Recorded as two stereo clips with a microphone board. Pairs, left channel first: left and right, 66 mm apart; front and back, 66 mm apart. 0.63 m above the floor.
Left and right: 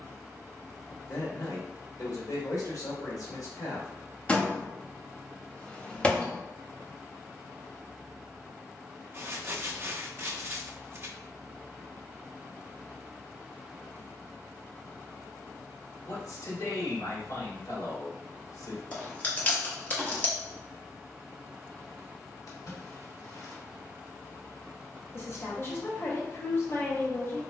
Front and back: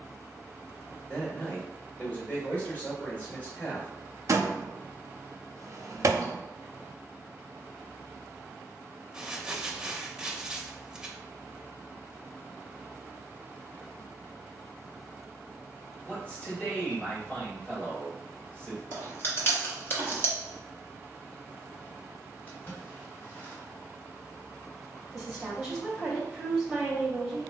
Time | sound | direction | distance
1.1 | a man speaking | 65° left | 1.8 m
4.3 | a door slam | 160° left | 0.6 m
9.1 | crumpling | 105° right | 0.6 m
16.1 | a man speaking | 70° left | 1.8 m
18.9 | chewing | 35° left | 1.1 m
22.5 | a splash | 60° left | 1.9 m
25.1 | a woman speaking | 90° left | 1.3 m